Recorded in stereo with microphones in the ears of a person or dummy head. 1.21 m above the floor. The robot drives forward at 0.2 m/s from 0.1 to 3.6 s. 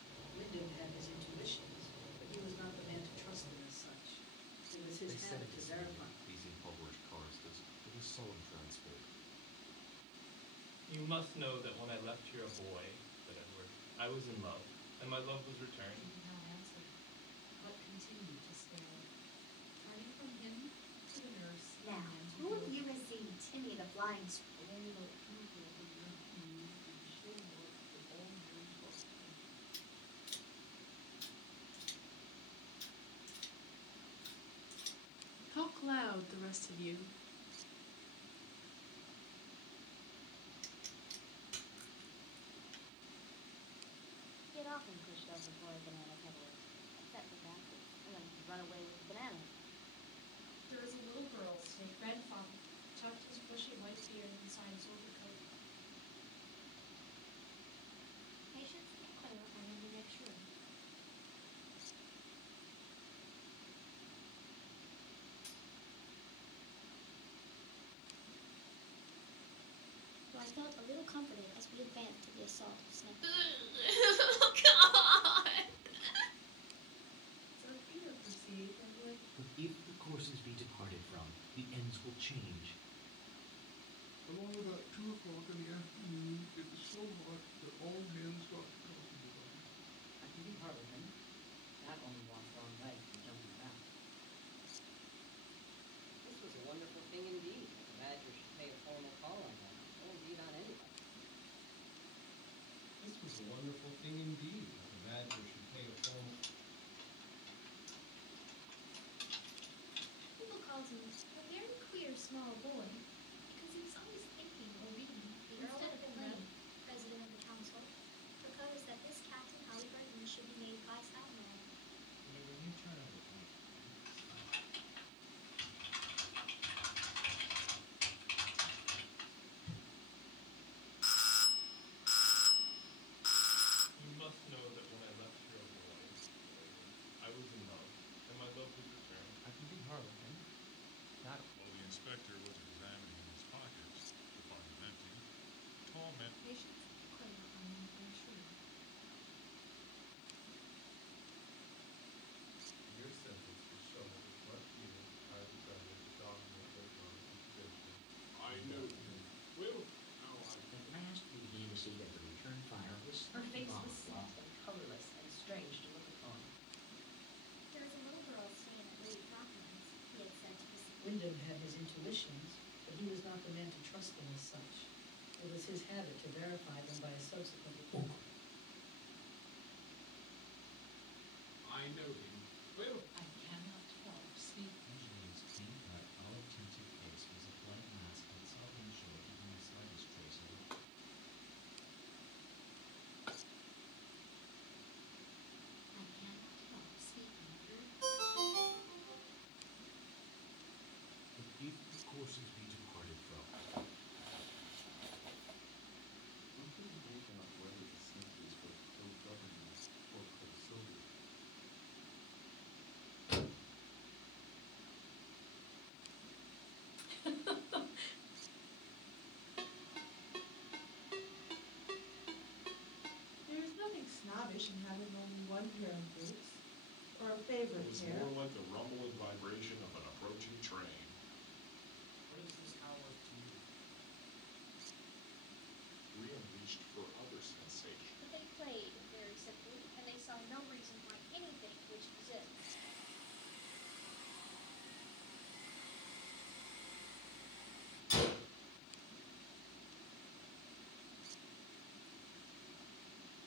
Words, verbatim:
Wyndham had his intuitions, but he was not the man to trust them as such. It was his hand to verify. These impoverished choristers, it was solemn transport. You must know that when I left here a boy, said Edward, I was in love, and my love was returned. He did not answer, but continued to stare, turning from him to the nurse. Now, who of you has seen Timmy the Flying Squirrel? Talk loud, the rest of you. He had often pushed over for a banana heavily, upset the basket, and then run away with the banana. There was a little girl, named Grandfather, tucked his bushy white beard inside his overcoat. Patience and Claire are in the next room. I felt a little comforted as we advanced to the assault of Snake. Oh, God! So you proceed, Edward. But if the courses be departed from, the ends will change. Along about two o'clock in the afternoon, it was so hot that all hands got to talking about it. I can be part of him. That only walked long legs and jumping back. This was a wonderful thing indeed, that the Badger should pay a formal call on him. Or indeed on anybody. This was a wonderful thing indeed, that the Badger should pay a formal... People called him a very queer small boy, because he was always thinking or reading. The Earl of Playing, president of the council, proposed that this Captain Halliburton should be made vice admiral. When you turn over to me. Know that when I left here a boy, I was in love, and my love was returned. I can be Harlequin. Not while the inspector was examining his pockets to find them empty, tall man. Patience, Claire, I am unsure. Your sentence will show with what year I decided to dominate the throne of position. I know him. Will. At last we began to see that the return fire was her face was set and colorless and strange to look upon. There was a little girl staying at Lady Falcon's, he had said to us. Wyndham had his intuitions, but he was not the man to trust them as such. It was his habit to verify them by a subsequent report. I know him. Well, I cannot help speaking. Angelina's clean-cut, olive-tinted face was a blank mask that seldom showed even the slightest trace of it. I cannot help speaking of her. But if the courses be departed from, one couldn't make out whether the sentries were co-governors or co-soldiers. Snobbish in having only one pair of boots, or a favorite pair. It was pair. More like the rumble and vibration of an approaching train. What is this hour to you? We unleashed for other sensation. But they played very simply, and they saw no reason why anything which exists.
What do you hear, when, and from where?
0.3 s a man speaking: 80° left, 1.9 m; by 6.1 s 70° left (ahead or behind), 2.0 m
5.1 s a man speaking: 5° left (ahead or behind), 0.6 m
10.9 s a woman speaking: 40° right (ahead or behind), 1.4 m
15.9 s a woman speaking: 60° left (ahead or behind), 2.5 m
21.8 s a woman speaking: 15° left (ahead or behind), 1.1 m
24.6 s a man speaking: centre (ahead or behind), 0.9 m
29.7 s scissors: 45° left (ahead or behind), 1.6 m
35.5 s a woman speaking: 50° left (ahead or behind), 0.6 m
40.6 s a pop: 35° right (ahead or behind), 0.6 m
44.5 s a woman speaking: 10° left (ahead or behind), 0.7 m
50.7 s a woman speaking: 75° left (ahead or behind), 1.7 m
52.0 s a woman speaking: 70° left (ahead or behind), 2.5 m
58.5 s a woman speaking: 40° right (ahead or behind), 0.8 m
65.4 s a dropped coin: 55° left (ahead or behind), 1.5 m
70.3 s a woman speaking: 35° right (ahead or behind), 0.6 m
73.2 s crying: 85° right, 0.6 m
77.6 s a woman speaking: 65° left (ahead or behind), 2.5 m
79.4 s a man speaking: 25° right (ahead or behind), 0.6 m
84.3 s a man speaking: 65° left (ahead or behind), 1.1 m
90.2 s a man speaking: 5° right (ahead or behind), 0.9 m
96.2 s a man speaking: 35° right (ahead or behind), 0.7 m
103.0 s a man speaking: 55° left (ahead or behind), 2.5 m
105.3 s keys jangling: 55° left (ahead or behind), 2.5 m
110.4 s a woman speaking: 80° left, 1.2 m
115.5 s a woman speaking: 70° right (ahead or behind), 1.5 m
122.2 s a man speaking: 60° left (ahead or behind), 2.5 m
124.0 s typing on a keyboard: 55° left (ahead or behind), 2.5 m
131.0 s a doorbell: 35° left (ahead or behind), 0.7 m
134.0 s a woman speaking: 45° left (ahead or behind), 1.8 m
139.4 s a man speaking: 10° right (ahead or behind), 0.5 m
141.6 s a man speaking: 55° left (ahead or behind), 0.6 m
146.4 s a woman speaking: 90° left, 1.4 m
152.9 s a man speaking: 45° left (ahead or behind), 2 m
158.3 s a man speaking: 50° left (ahead or behind), 0.7 m
160.7 s a man speaking: 35° left (ahead or behind), 0.7 m
163.3 s a woman speaking: 10° left (ahead or behind), 1.3 m
167.7 s a woman speaking: 80° left, 1.8 m
171.0 s a man speaking: 45° left (ahead or behind), 1.8 m
177.9 s breathing: 70° left (ahead or behind), 2.0 m
181.6 s a man speaking: 70° left (ahead or behind), 1.4 m
183.2 s a woman speaking: 20° right (ahead or behind), 0.8 m
184.8 s a man speaking: 55° left (ahead or behind), 2.5 m
190.7 s chopping: 10° left (ahead or behind), 0.6 m
195.9 s a woman speaking: 70° left (ahead or behind), 1.8 m
198.0 s a ringtone: 85° right, 0.9 m
201.4 s a man speaking: 15° left (ahead or behind), 0.6 m
203.5 s a zipper: 20° right (ahead or behind), 0.6 m
206.6 s a man speaking: 80° left, 1.9 m
213.3 s a door slam: 35° left (ahead or behind), 1.0 m
217.0 s a giggle: 40° left (ahead or behind), 0.8 m
219.6 s a ringtone: 20° right (ahead or behind), 0.6 m
223.5 s a woman speaking: 60° left (ahead or behind), 1.0 m
227.8 s a man speaking: 70° left (ahead or behind), 1.8 m
232.3 s a man speaking: 80° right, 1.2 m
236.1 s a man speaking: 70° left (ahead or behind), 1.8 m
238.2 s a woman speaking: 20° left (ahead or behind), 0.8 m
242.6 s a hair dryer: 50° left (ahead or behind), 2 m
248.1 s a gunshot: 25° left (ahead or behind), 1.3 m